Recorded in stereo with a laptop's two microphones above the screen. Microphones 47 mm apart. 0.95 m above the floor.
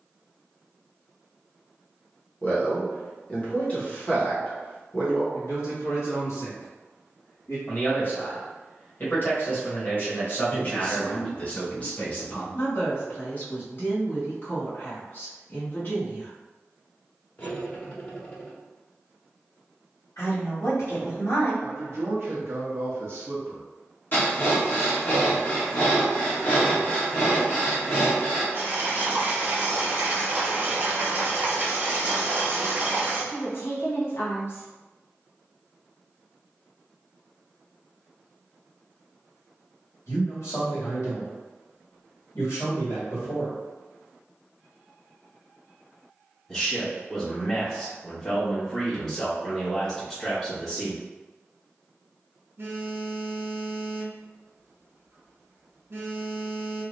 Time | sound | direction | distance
2.4 | a man speaking | 25° left (ahead or behind) | 1.1 m
5.3 | a man speaking | 70° left (ahead or behind) | 1.9 m
7.7 | a man speaking | 45° left (ahead or behind) | 1.2 m
10.5 | a man speaking | 25° left (ahead or behind) | 1.0 m
12.6 | a woman speaking | 40° left (ahead or behind) | 1.7 m
17.4 | cutlery clinking | 40° left (ahead or behind) | 1.5 m
20.2 | a woman speaking | 70° left (ahead or behind) | 1.7 m
21.6 | a man speaking | 65° right (ahead or behind) | 0.7 m
24.1 | breathing | 45° left (ahead or behind) | 1.4 m
28.5 | boiling | 40° right (ahead or behind) | 1.0 m
33.3 | a woman speaking | 50° left (ahead or behind) | 1.1 m
40.1 | a man speaking | 70° left (ahead or behind) | 1.8 m
46.5 | a man speaking | 10° left (ahead or behind) | 1.4 m
52.6 | a phone buzzing | 50° right (ahead or behind) | 0.8 m